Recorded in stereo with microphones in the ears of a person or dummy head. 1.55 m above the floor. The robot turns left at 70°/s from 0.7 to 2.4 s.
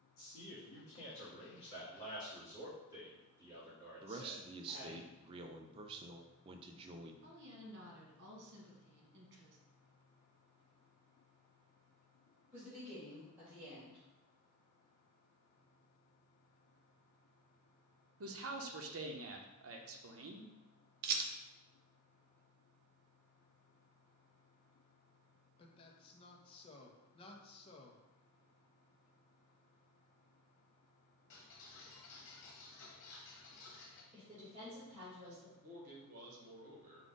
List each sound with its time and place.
0.2 s a man speaking: 100° left, 1.8 m; by 5.0 s 20° right, 1.8 m
4.0 s a man speaking: 30° right (ahead or behind), 0.5 m
7.2 s a woman speaking: 65° right (ahead or behind), 1.7 m
12.5 s a woman speaking: 10° right (ahead or behind), 2 m
18.2 s a man speaking: 70° right (ahead or behind), 0.5 m
21.0 s a rattle: 55° right (ahead or behind), 0.7 m
25.6 s a man speaking: 30° left (ahead or behind), 0.8 m
31.3 s ticking: 65° left (ahead or behind), 1.0 m
34.1 s a woman speaking: 40° right (ahead or behind), 2 m
35.6 s a man speaking: 50° right (ahead or behind), 1.7 m